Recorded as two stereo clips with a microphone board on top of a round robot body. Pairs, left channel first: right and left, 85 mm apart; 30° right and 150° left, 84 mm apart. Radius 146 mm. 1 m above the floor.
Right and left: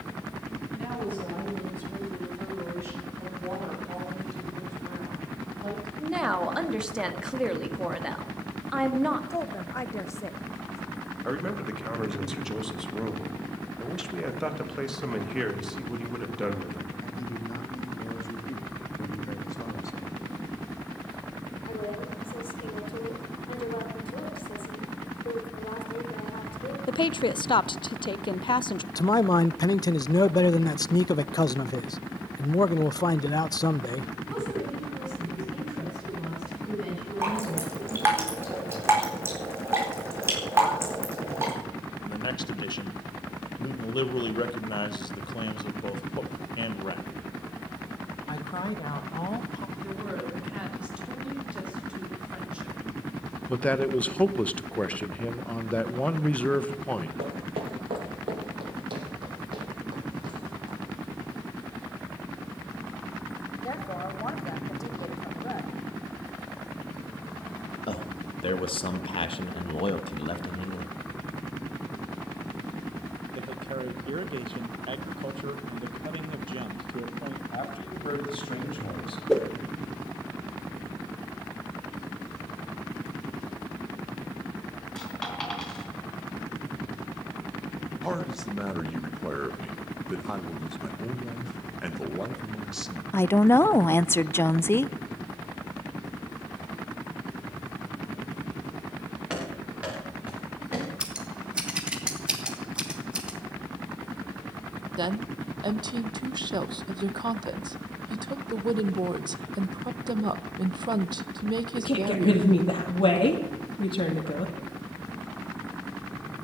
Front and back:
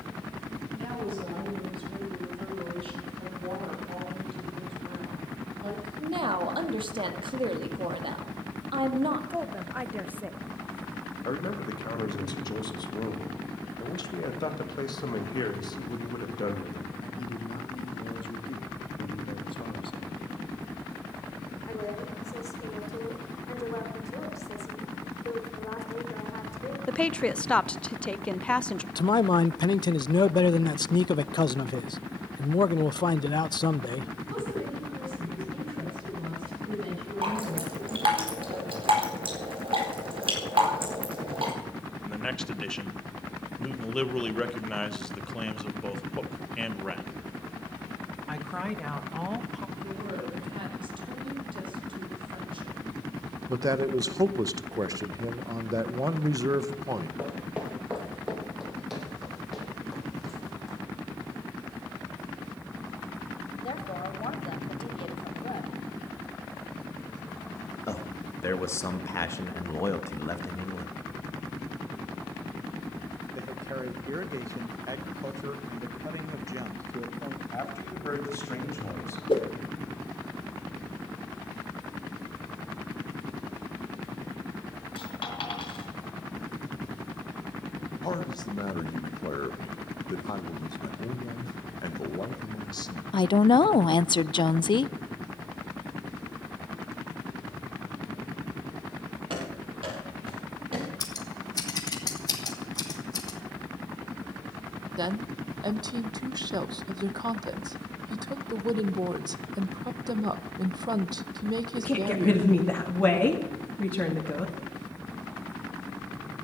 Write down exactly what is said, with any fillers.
Now is the line that is ready to reverberation of water falling into the ground. Like now, understand clearly, Coronel. I am not told them, I dare say. I remember the counters in Sir Joseph's room. I wish we had thought to place them in here to see what he would have done with them. And he did not need those we did. As far as I will, says Stephen to it, and a welcome to it, says he. The Patriot stopped to take in passengers. To my mind, Pennington is no better than that sneak of a cousin of his, and Morgan will find it out someday. In the next edition, Newton liberally recognizes the claims of both Hook and Rat. I cried out all popular words and totally destitute friendship. But that it was hopeless to question him on that one reserved point. Therefore, one of them continued from blood. Oh, there was some passion and loyalty left in England. They had carried irrigation, agriculture, and the cutting of gems to a point after you heard the strange noise. Hard is the matter you require of me, that I will lose my own life and the life of my son. I don't know, answered Jonesy. Then, emptying two shelves of their contents, he took the wooden boards and propped them up in front to make his barrier. You can't get rid of me that way, returned the goat.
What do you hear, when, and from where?
0.7 s a woman speaking: 165° left, 8.5 m; by 5.9 s 130° left, 7 m
6.0 s a woman speaking: 170° left, 1.7 m
9.3 s a woman speaking: 140° right, 1.1 m
11.2 s a man speaking: 5° left, 2 m
17.0 s a man speaking: 40° right, 2 m
21.7 s a woman speaking: 85° right, 3 m
26.9 s a woman speaking: 105° right, 0.5 m
28.9 s a man speaking: 55° right, 0.5 m
34.3 s a woman speaking: 170° left, 9 m
37.2 s dripping: 150° left, 4.5 m
42.0 s a man speaking: 110° right, 1.3 m
48.3 s a woman speaking: 120° right, 1.8 m
49.8 s a woman speaking: 165° left, 3 m
53.5 s a man speaking: 165° right, 0.9 m
57.2 s footsteps: 80° left, 2.0 m; by 60.8 s 60° left, 4.5 m
63.6 s a woman speaking: 40° right, 1.9 m
67.9 s a man speaking: 90° right, 1.2 m
73.3 s a man speaking: 100° left, 1.0 m
77.5 s a man speaking: 90° right, 3.5 m
79.3 s a whoosh: 5° right, 0.7 m
85.0 s a dropped coin: 5° right, 3.5 m
88.0 s a man speaking: 5° left, 1.5 m
93.1 s a woman speaking: 30° right, 0.6 m
99.3 s running footsteps: 170° left, 8 m; by 100.9 s 155° left, 7.5 m
101.0 s scissors: 10° left, 3 m
105.0 s a woman speaking: 115° left, 1.0 m
111.8 s a woman speaking: 100° right, 2 m